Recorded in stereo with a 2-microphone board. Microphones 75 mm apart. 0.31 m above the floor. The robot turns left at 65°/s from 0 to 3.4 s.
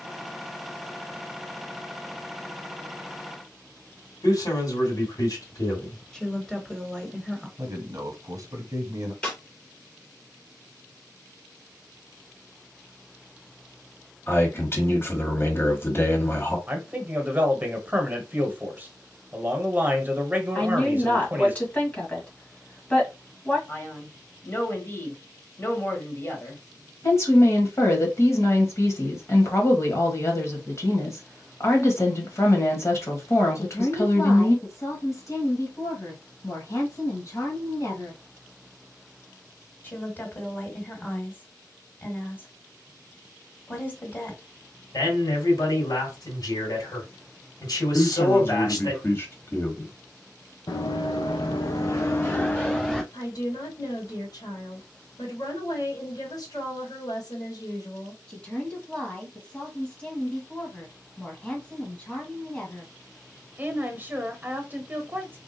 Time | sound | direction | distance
4.2 | a man speaking | 60° left (ahead or behind) | 3 m
6.1 | a woman speaking | 10° left (ahead or behind) | 1.3 m
7.6 | a man speaking | 50° right (ahead or behind) | 1.5 m
9.2 | a snare drum | 15° left (ahead or behind) | 3 m
14.3 | a man speaking | 35° left (ahead or behind) | 1.4 m
16.7 | a man speaking | 25° right (ahead or behind) | 1.2 m
20.6 | a woman speaking | 20° left (ahead or behind) | 1.8 m
23.7 | a man speaking | 35° left (ahead or behind) | 1.7 m
27.0 | a woman speaking | 40° left (ahead or behind) | 1.6 m
33.5 | a woman speaking | 45° left (ahead or behind) | 1.7 m
39.8 | a woman speaking | 25° left (ahead or behind) | 1.8 m
44.9 | a man speaking | 60° left (ahead or behind) | 3 m
47.9 | a man speaking | 35° left (ahead or behind) | 1.5 m
50.7 | running footsteps | 75° left (ahead or behind) | 1.3 m
53.1 | a woman speaking | 60° left (ahead or behind) | 2.5 m
58.3 | a woman speaking | 15° left (ahead or behind) | 1.9 m
63.6 | a woman speaking | 25° right (ahead or behind) | 1.0 m